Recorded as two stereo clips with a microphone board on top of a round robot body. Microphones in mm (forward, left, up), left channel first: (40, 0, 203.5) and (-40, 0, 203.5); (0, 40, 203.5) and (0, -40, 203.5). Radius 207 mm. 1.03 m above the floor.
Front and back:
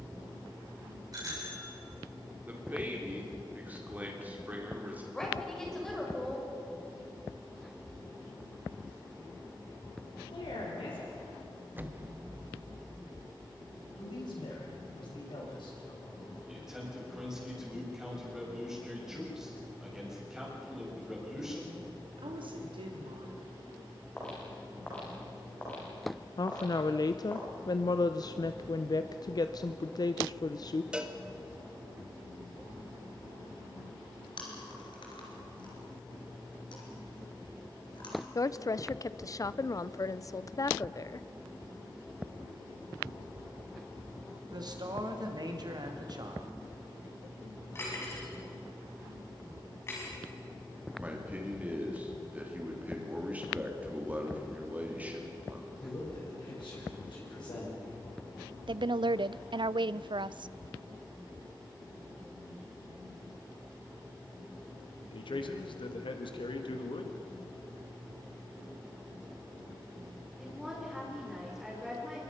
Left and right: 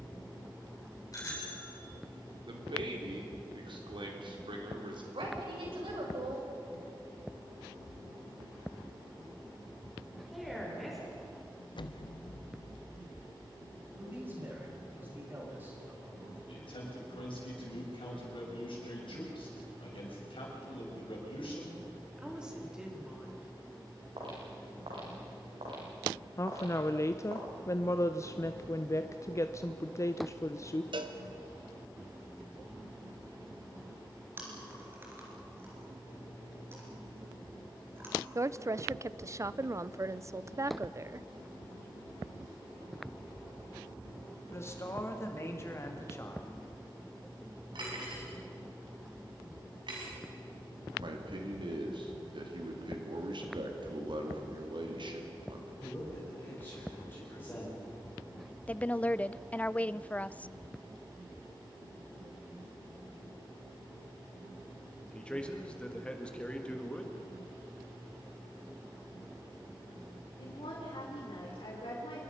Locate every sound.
1.1 s a bicycle bell: 140° left, 8 m
2.5 s a man speaking: 110° right, 4 m
5.1 s a woman speaking: 85° right, 6 m
10.3 s a woman speaking: straight ahead, 5.5 m
11.8 s an explosion: 110° left, 0.7 m
13.9 s a man speaking: 25° right, 6.5 m
16.5 s a man speaking: 95° left, 6.5 m
22.2 s a woman speaking: 170° right, 2.5 m
24.2 s footsteps: 80° right, 9 m; by 27.4 s 65° right, 9 m
26.4 s a woman speaking: 35° left, 0.8 m
30.9 s a cowbell: 100° right, 1.5 m
34.4 s chewing: 25° right, 3 m
38.4 s a woman speaking: 40° right, 0.7 m
44.5 s a man speaking: 145° left, 3 m
47.8 s cutlery clinking: 60° right, 5.5 m
51.0 s a man speaking: 110° right, 3.5 m
55.8 s a man speaking: 25° left, 5.5 m
58.7 s a woman speaking: 165° left, 0.5 m
65.1 s a man speaking: 15° left, 1.8 m
70.4 s a woman speaking: 90° left, 4 m